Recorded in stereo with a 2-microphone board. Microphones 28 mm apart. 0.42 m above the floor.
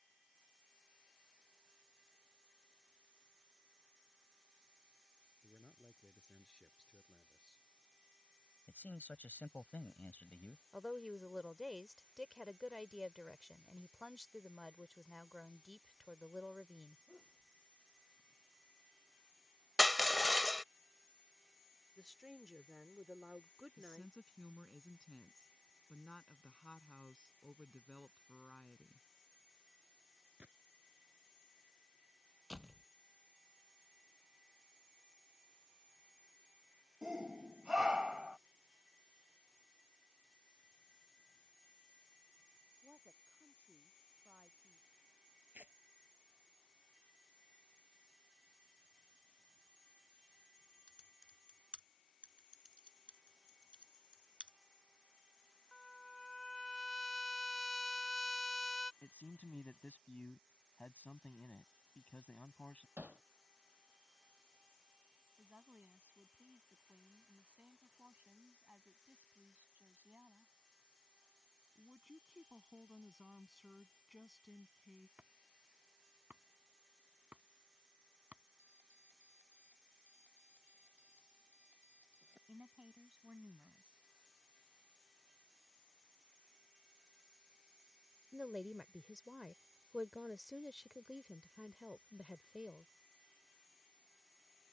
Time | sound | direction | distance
5.4 | a man speaking | 30° left (ahead or behind) | ?
8.7 | a man speaking | 60° left (ahead or behind) | ?
10.7 | a woman speaking | 5° right (ahead or behind) | ?
17.1 | a sneeze | 25° left (ahead or behind) | ?
19.8 | crushing | 15° right (ahead or behind) | ?
22.0 | a woman speaking | 20° right (ahead or behind) | ?
23.8 | a woman speaking | 30° left (ahead or behind) | ?
30.4 | a gunshot | 60° right (ahead or behind) | ?
32.5 | a door slam | 5° left (ahead or behind) | ?
37.0 | a shout | 30° right (ahead or behind) | ?
42.8 | a woman speaking | 50° right (ahead or behind) | ?
45.5 | tearing paper | 70° right (ahead or behind) | ?
50.9 | typing on a keyboard | 30° right (ahead or behind) | ?
55.7 | a trumpet | 10° left (ahead or behind) | ?
59.0 | a man speaking | 55° left (ahead or behind) | ?
63.0 | hammering | 65° right (ahead or behind) | ?
65.4 | a woman speaking | 60° right (ahead or behind) | ?
71.8 | a woman speaking | centre (ahead or behind) | ?
75.2 | chopping | 55° right (ahead or behind) | ?
78.6 | an alarm clock | 50° right (ahead or behind) | ?
82.5 | a woman speaking | 50° right (ahead or behind) | ?
88.3 | a woman speaking | 25° right (ahead or behind) | ?